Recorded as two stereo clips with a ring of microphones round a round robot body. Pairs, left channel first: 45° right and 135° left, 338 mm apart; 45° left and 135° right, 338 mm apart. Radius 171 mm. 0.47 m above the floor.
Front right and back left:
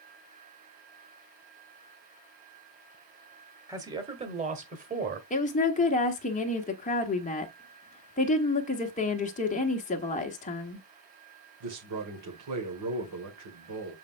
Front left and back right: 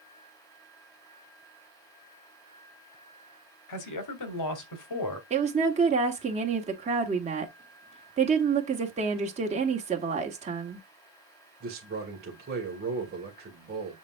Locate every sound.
3.7 s a man speaking: 55° left, 1.6 m; by 5.2 s 75° left, 2 m
5.3 s a woman speaking: 85° right, 1.2 m
11.6 s a man speaking: 165° left, 2 m